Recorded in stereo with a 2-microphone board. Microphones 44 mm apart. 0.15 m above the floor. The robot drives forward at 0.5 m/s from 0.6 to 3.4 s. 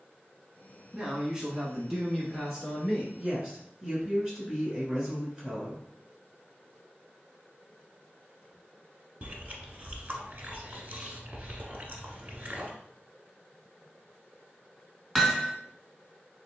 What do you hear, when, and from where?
0.9 s a man speaking: 15° right (ahead or behind), 1.1 m; by 3.1 s 10° right (ahead or behind), 1.7 m
3.2 s a woman speaking: 20° right (ahead or behind), 1.7 m
9.2 s chewing: 35° right (ahead or behind), 0.8 m
15.2 s hammering: centre (ahead or behind), 0.7 m